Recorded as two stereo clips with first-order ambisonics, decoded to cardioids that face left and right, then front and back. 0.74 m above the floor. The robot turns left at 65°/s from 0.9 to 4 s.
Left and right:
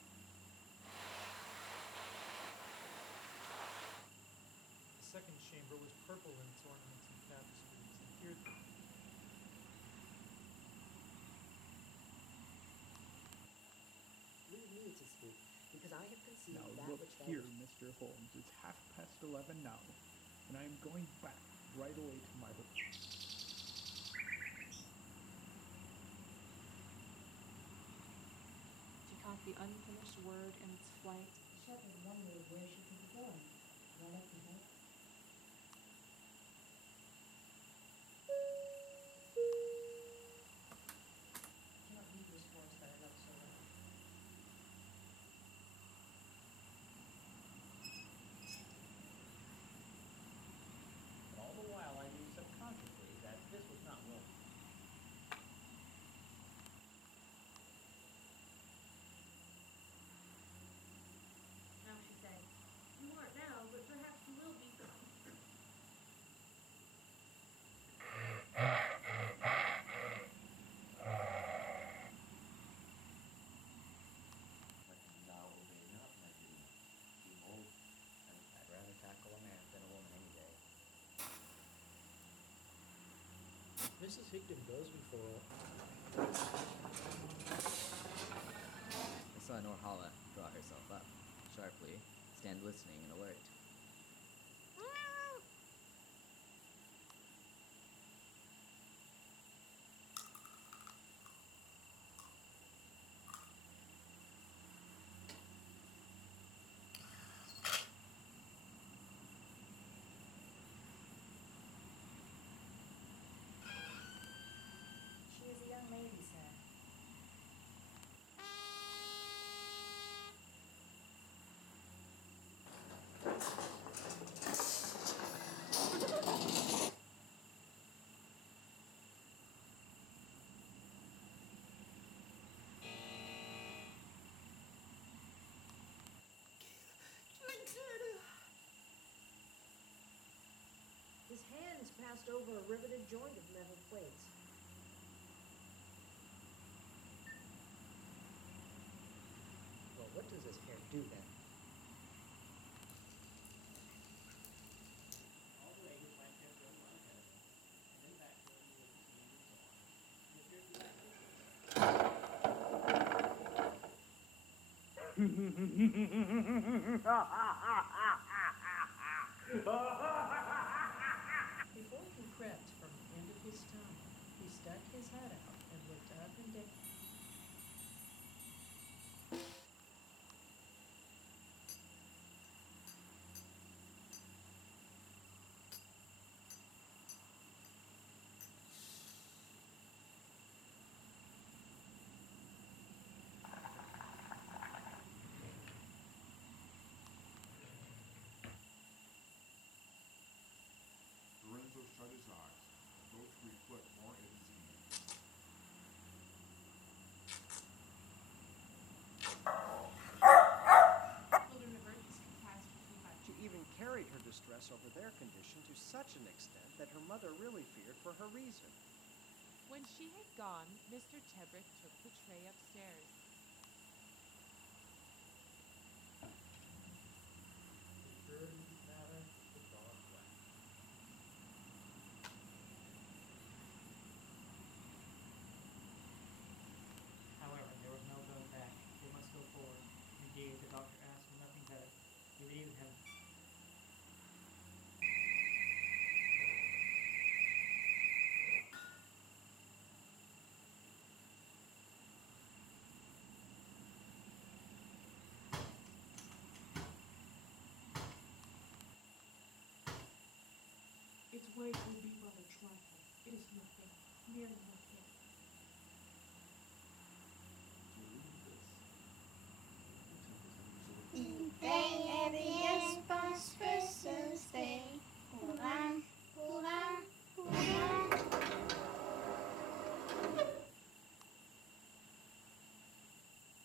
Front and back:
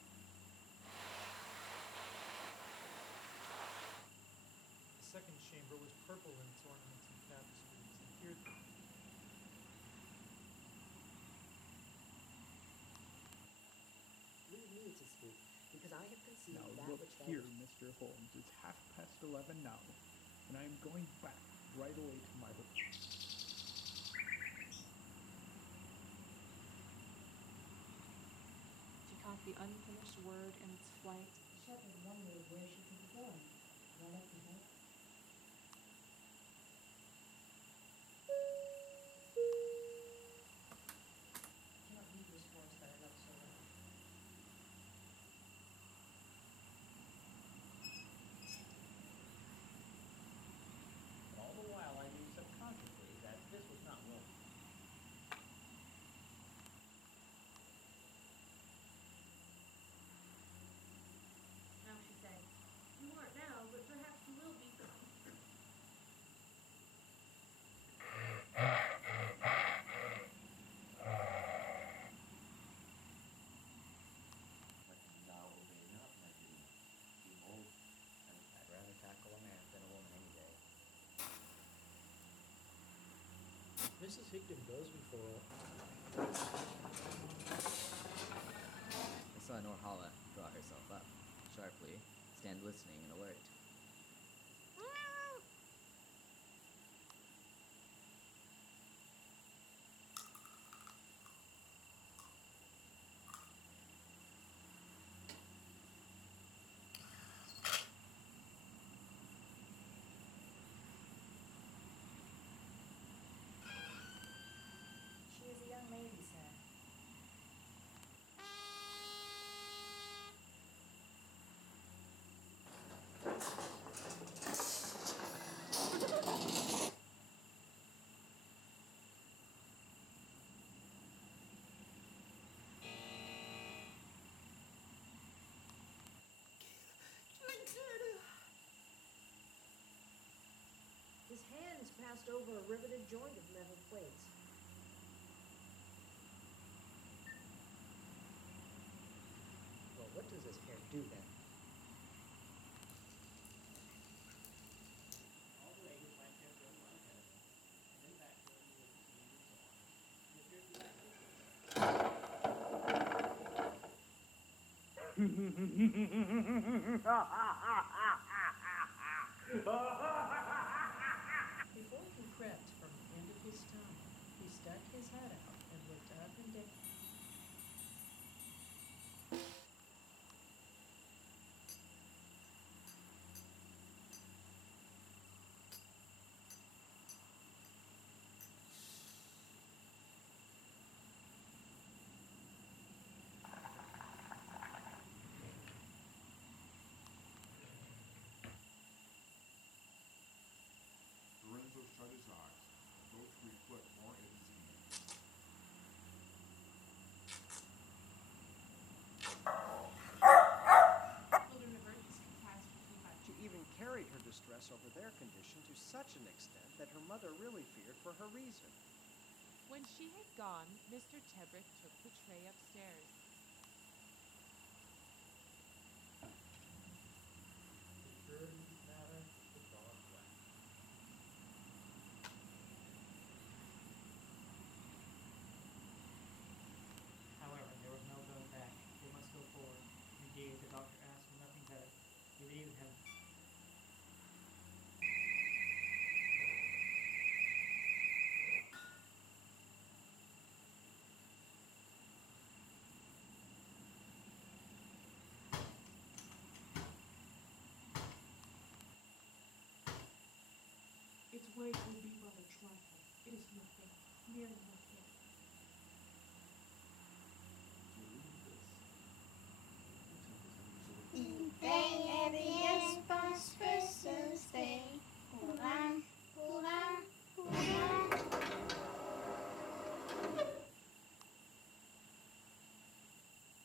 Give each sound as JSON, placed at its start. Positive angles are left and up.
{"t": 5.0, "sound": "a man speaking", "azimuth_deg": 50, "distance_m": 2.5}
{"t": 8.4, "sound": "a piano", "azimuth_deg": 90, "distance_m": 5.5}
{"t": 14.5, "sound": "a man speaking", "azimuth_deg": 50, "distance_m": 2.0}
{"t": 16.5, "sound": "a man speaking", "azimuth_deg": -30, "distance_m": 0.7}
{"t": 22.7, "sound": "a bird", "azimuth_deg": -10, "distance_m": 5.5}
{"t": 29.1, "sound": "a woman speaking", "azimuth_deg": -125, "distance_m": 1.9}
{"t": 31.5, "sound": "a woman speaking", "azimuth_deg": 65, "distance_m": 4.0}
{"t": 38.3, "sound": "a chime", "azimuth_deg": -145, "distance_m": 0.6}
{"t": 41.8, "sound": "a woman speaking", "azimuth_deg": 50, "distance_m": 5.5}
{"t": 47.8, "sound": "a squeak", "azimuth_deg": -15, "distance_m": 4.0}
{"t": 51.3, "sound": "a man speaking", "azimuth_deg": 10, "distance_m": 5.0}
{"t": 55.3, "sound": "a clap", "azimuth_deg": 50, "distance_m": 2.0}
{"t": 61.8, "sound": "a woman speaking", "azimuth_deg": 120, "distance_m": 8.0}
{"t": 64.8, "sound": "a cough", "azimuth_deg": 0, "distance_m": 7.5}
{"t": 68.0, "sound": "breathing", "azimuth_deg": -25, "distance_m": 0.7}
{"t": 74.9, "sound": "a man speaking", "azimuth_deg": 130, "distance_m": 4.5}
{"t": 78.5, "sound": "a man speaking", "azimuth_deg": 45, "distance_m": 3.0}
{"t": 81.2, "sound": "a hiss", "azimuth_deg": -5, "distance_m": 0.9}
{"t": 84.0, "sound": "a man speaking", "azimuth_deg": 70, "distance_m": 1.9}
{"t": 85.5, "sound": "footsteps", "azimuth_deg": -90, "distance_m": 2.0}
{"t": 89.3, "sound": "a man speaking", "azimuth_deg": 85, "distance_m": 0.9}
{"t": 94.8, "sound": "a cat meowing", "azimuth_deg": 105, "distance_m": 0.5}
{"t": 100.2, "sound": "chewing", "azimuth_deg": 65, "distance_m": 4.5}
{"t": 105.3, "sound": "a snare drum", "azimuth_deg": -170, "distance_m": 2.5}
{"t": 106.9, "sound": "a camera shutter", "azimuth_deg": 35, "distance_m": 3.0}
{"t": 113.6, "sound": "a violin", "azimuth_deg": 60, "distance_m": 4.0}
{"t": 115.3, "sound": "a woman speaking", "azimuth_deg": 100, "distance_m": 4.5}
{"t": 118.4, "sound": "a trumpet", "azimuth_deg": 80, "distance_m": 1.9}
{"t": 122.7, "sound": "footsteps", "azimuth_deg": 80, "distance_m": 3.5}
{"t": 125.9, "sound": "a giggle", "azimuth_deg": -160, "distance_m": 1.6}
{"t": 132.8, "sound": "a buzzer", "azimuth_deg": 45, "distance_m": 1.6}
{"t": 136.6, "sound": "a sneeze", "azimuth_deg": 20, "distance_m": 1.6}
{"t": 141.3, "sound": "a woman speaking", "azimuth_deg": -125, "distance_m": 2.0}
{"t": 147.3, "sound": "a chime", "azimuth_deg": 40, "distance_m": 5.5}
{"t": 150.0, "sound": "a man speaking", "azimuth_deg": -105, "distance_m": 2.5}
{"t": 152.9, "sound": "dripping", "azimuth_deg": 45, "distance_m": 4.5}
{"t": 155.6, "sound": "a man speaking", "azimuth_deg": 95, "distance_m": 5.5}
{"t": 160.7, "sound": "a dropped coin", "azimuth_deg": -85, "distance_m": 1.5}
{"t": 165.0, "sound": "laughter", "azimuth_deg": 75, "distance_m": 0.5}
{"t": 171.7, "sound": "a woman speaking", "azimuth_deg": 25, "distance_m": 3.0}
{"t": 176.7, "sound": "a bell", "azimuth_deg": 10, "distance_m": 4.5}
{"t": 179.3, "sound": "a snare drum", "azimuth_deg": 165, "distance_m": 0.5}
{"t": 181.7, "sound": "a clink", "azimuth_deg": 70, "distance_m": 1.6}
{"t": 188.5, "sound": "laughter", "azimuth_deg": 60, "distance_m": 1.1}
{"t": 193.4, "sound": "boiling", "azimuth_deg": 60, "distance_m": 3.5}
{"t": 195.1, "sound": "a drawer", "azimuth_deg": 45, "distance_m": 6.5}
{"t": 201.4, "sound": "a man speaking", "azimuth_deg": 30, "distance_m": 5.0}
{"t": 204.9, "sound": "tearing paper", "azimuth_deg": 85, "distance_m": 2.0}
{"t": 209.5, "sound": "a dog barking", "azimuth_deg": 50, "distance_m": 0.8}
{"t": 211.5, "sound": "a woman speaking", "azimuth_deg": 25, "distance_m": 8.5}
{"t": 213.2, "sound": "a man speaking", "azimuth_deg": -75, "distance_m": 1.0}
{"t": 219.7, "sound": "a woman speaking", "azimuth_deg": -150, "distance_m": 0.6}
{"t": 226.2, "sound": "a drawer", "azimuth_deg": 115, "distance_m": 3.0}
{"t": 228.0, "sound": "a man speaking", "azimuth_deg": 130, "distance_m": 4.0}
{"t": 232.2, "sound": "a clap", "azimuth_deg": 35, "distance_m": 2.0}
{"t": 237.4, "sound": "a man speaking", "azimuth_deg": 65, "distance_m": 5.0}
{"t": 243.1, "sound": "a trumpet", "azimuth_deg": 0, "distance_m": 9.5}
{"t": 245.0, "sound": "an alarm", "azimuth_deg": -120, "distance_m": 2.5}
{"t": 248.7, "sound": "hammering", "azimuth_deg": 70, "distance_m": 7.0}
{"t": 255.5, "sound": "a door slam", "azimuth_deg": 0, "distance_m": 4.5}
{"t": 261.3, "sound": "a woman speaking", "azimuth_deg": 70, "distance_m": 8.5}
{"t": 267.9, "sound": "a man speaking", "azimuth_deg": 110, "distance_m": 7.5}
{"t": 271.1, "sound": "singing", "azimuth_deg": -30, "distance_m": 0.5}
{"t": 277.4, "sound": "a sliding door", "azimuth_deg": -80, "distance_m": 2.0}